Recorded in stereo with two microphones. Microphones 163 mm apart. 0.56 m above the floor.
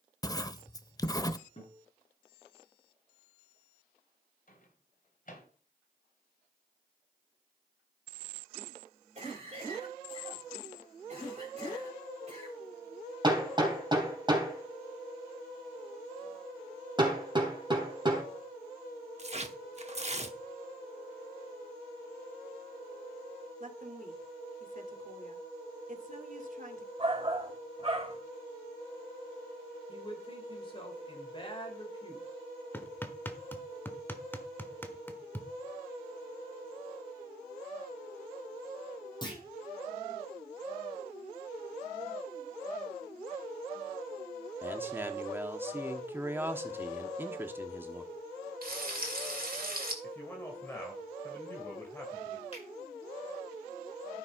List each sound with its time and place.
0.2 s writing: 20° left (ahead or behind), 0.6 m
1.6 s a guitar: 40° left (ahead or behind), 5 m
4.5 s a microwave: 60° left (ahead or behind), 3 m
9.2 s a cough: 45° right (ahead or behind), 3 m
13.2 s hammering: 30° right (ahead or behind), 3.5 m
19.2 s tearing paper: 45° right (ahead or behind), 0.9 m
23.6 s a woman speaking: 55° right (ahead or behind), 1.9 m
27.0 s a shout: 30° right (ahead or behind), 2.5 m
29.9 s a man speaking: 30° left (ahead or behind), 2.5 m
32.7 s hammering: 15° left (ahead or behind), 1.1 m
39.2 s a clunk: 25° left (ahead or behind), 4.5 m
44.6 s a man speaking: 15° right (ahead or behind), 1.1 m
48.6 s frying: 65° right (ahead or behind), 2 m
50.0 s a man speaking: 15° left (ahead or behind), 2 m
52.5 s a finger snap: 40° left (ahead or behind), 6.5 m